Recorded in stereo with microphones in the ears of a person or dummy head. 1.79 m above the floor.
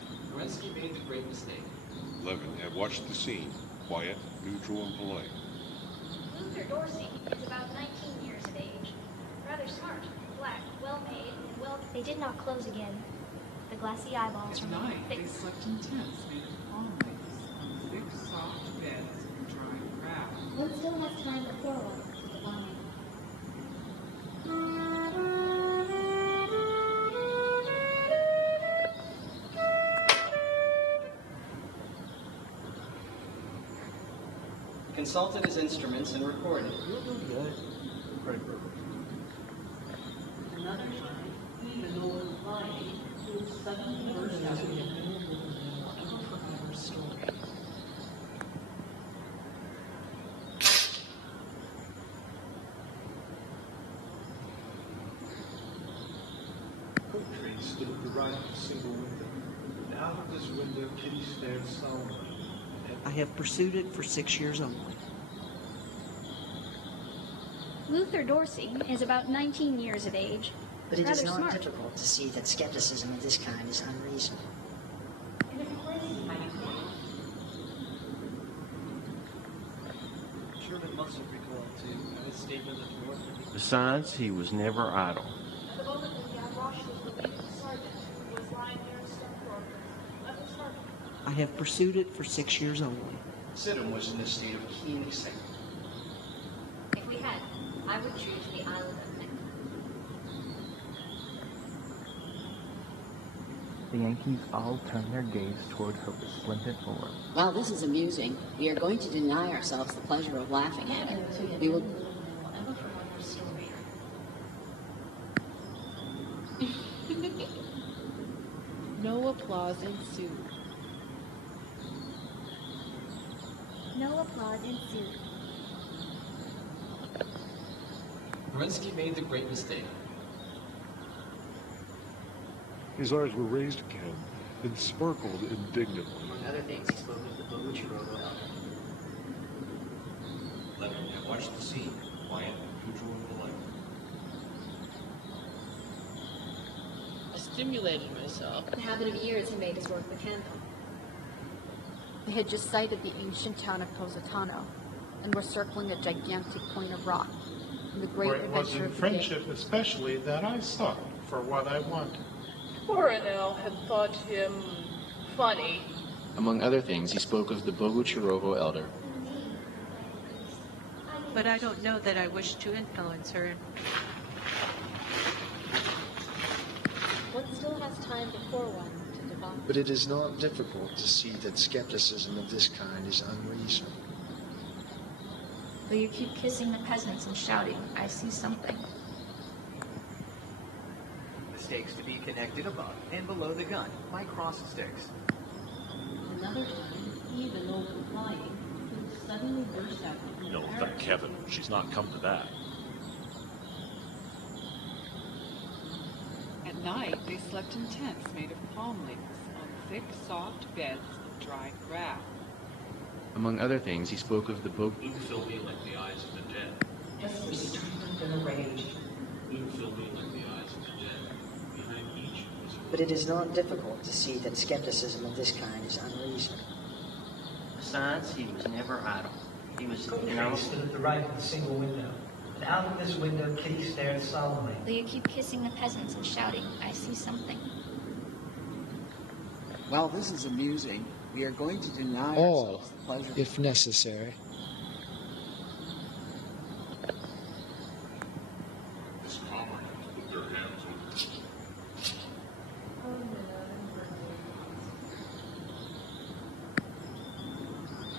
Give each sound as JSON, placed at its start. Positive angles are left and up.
{"t": 0.3, "sound": "a man speaking", "side_deg": -15, "distance_m": 6.0}
{"t": 2.2, "sound": "a man speaking", "side_deg": 10, "distance_m": 1.6}
{"t": 6.3, "sound": "a woman speaking", "side_deg": 0, "distance_m": 8.5}
{"t": 11.9, "sound": "a woman speaking", "side_deg": -5, "distance_m": 2.5}
{"t": 14.5, "sound": "a woman speaking", "side_deg": -70, "distance_m": 3.5}
{"t": 20.6, "sound": "a woman speaking", "side_deg": 30, "distance_m": 5.0}
{"t": 24.4, "sound": "a flute", "side_deg": -20, "distance_m": 1.4}
{"t": 30.1, "sound": "a clap", "side_deg": 60, "distance_m": 0.9}
{"t": 34.9, "sound": "a man speaking", "side_deg": -30, "distance_m": 4.0}
{"t": 36.9, "sound": "a man speaking", "side_deg": -25, "distance_m": 1.3}
{"t": 40.4, "sound": "a woman speaking", "side_deg": -15, "distance_m": 6.0}
{"t": 44.0, "sound": "a woman speaking", "side_deg": -50, "distance_m": 6.5}
{"t": 50.6, "sound": "tearing paper", "side_deg": -60, "distance_m": 2.0}
{"t": 57.1, "sound": "a man speaking", "side_deg": -75, "distance_m": 4.0}
{"t": 63.0, "sound": "a woman speaking", "side_deg": 35, "distance_m": 0.6}
{"t": 67.9, "sound": "a woman speaking", "side_deg": 25, "distance_m": 0.5}
{"t": 70.9, "sound": "a man speaking", "side_deg": -90, "distance_m": 3.0}
{"t": 75.5, "sound": "a woman speaking", "side_deg": 0, "distance_m": 9.0}
{"t": 80.6, "sound": "a man speaking", "side_deg": -35, "distance_m": 3.0}
{"t": 83.5, "sound": "a man speaking", "side_deg": -15, "distance_m": 0.6}
{"t": 85.7, "sound": "a woman speaking", "side_deg": 10, "distance_m": 7.5}
{"t": 91.3, "sound": "a woman speaking", "side_deg": 30, "distance_m": 0.7}
{"t": 93.6, "sound": "a man speaking", "side_deg": -30, "distance_m": 3.5}
{"t": 96.9, "sound": "a woman speaking", "side_deg": -30, "distance_m": 4.5}
{"t": 103.9, "sound": "a man speaking", "side_deg": -15, "distance_m": 0.6}
{"t": 107.3, "sound": "a woman speaking", "side_deg": -25, "distance_m": 2.5}
{"t": 110.8, "sound": "a woman speaking", "side_deg": -30, "distance_m": 7.5}
{"t": 116.6, "sound": "a giggle", "side_deg": 0, "distance_m": 2.0}
{"t": 119.0, "sound": "a woman speaking", "side_deg": -25, "distance_m": 0.8}
{"t": 123.9, "sound": "a woman speaking", "side_deg": 50, "distance_m": 0.8}
{"t": 128.5, "sound": "a man speaking", "side_deg": -70, "distance_m": 6.5}
{"t": 133.0, "sound": "a man speaking", "side_deg": 10, "distance_m": 0.5}
{"t": 136.2, "sound": "a man speaking", "side_deg": -10, "distance_m": 4.5}
{"t": 140.8, "sound": "a man speaking", "side_deg": -50, "distance_m": 8.5}
{"t": 147.3, "sound": "a woman speaking", "side_deg": -45, "distance_m": 1.1}
{"t": 148.8, "sound": "a woman speaking", "side_deg": -65, "distance_m": 3.5}
{"t": 152.3, "sound": "a woman speaking", "side_deg": 20, "distance_m": 0.6}
{"t": 158.2, "sound": "a man speaking", "side_deg": 0, "distance_m": 2.5}
{"t": 162.9, "sound": "a woman speaking", "side_deg": -5, "distance_m": 3.0}
{"t": 166.4, "sound": "a man speaking", "side_deg": 0, "distance_m": 1.5}
{"t": 169.0, "sound": "a woman speaking", "side_deg": 0, "distance_m": 9.0}
{"t": 171.3, "sound": "a woman speaking", "side_deg": -60, "distance_m": 0.9}
{"t": 173.8, "sound": "footsteps", "side_deg": -60, "distance_m": 6.0}
{"t": 177.3, "sound": "a woman speaking", "side_deg": 15, "distance_m": 2.0}
{"t": 179.7, "sound": "a man speaking", "side_deg": -50, "distance_m": 1.6}
{"t": 185.9, "sound": "a woman speaking", "side_deg": -65, "distance_m": 2.5}
{"t": 191.5, "sound": "a man speaking", "side_deg": -15, "distance_m": 1.6}
{"t": 196.2, "sound": "a woman speaking", "side_deg": 25, "distance_m": 2.5}
{"t": 200.5, "sound": "a man speaking", "side_deg": -60, "distance_m": 1.1}
{"t": 206.7, "sound": "a woman speaking", "side_deg": 5, "distance_m": 1.9}
{"t": 213.3, "sound": "a man speaking", "side_deg": -5, "distance_m": 0.6}
{"t": 215.0, "sound": "a man speaking", "side_deg": 0, "distance_m": 4.5}
{"t": 217.2, "sound": "a woman speaking", "side_deg": -5, "distance_m": 9.0}
{"t": 219.5, "sound": "a man speaking", "side_deg": -40, "distance_m": 4.5}
{"t": 222.9, "sound": "a man speaking", "side_deg": -15, "distance_m": 3.0}
{"t": 227.8, "sound": "a man speaking", "side_deg": 0, "distance_m": 3.5}
{"t": 230.1, "sound": "a man speaking", "side_deg": 10, "distance_m": 9.0}
{"t": 234.9, "sound": "a woman speaking", "side_deg": -50, "distance_m": 2.5}
{"t": 239.9, "sound": "a woman speaking", "side_deg": 20, "distance_m": 1.1}
{"t": 242.4, "sound": "a man speaking", "side_deg": 35, "distance_m": 0.5}
{"t": 249.2, "sound": "a man speaking", "side_deg": -30, "distance_m": 6.5}
{"t": 251.1, "sound": "a rattle", "side_deg": -80, "distance_m": 6.0}
{"t": 253.0, "sound": "a woman speaking", "side_deg": -30, "distance_m": 5.5}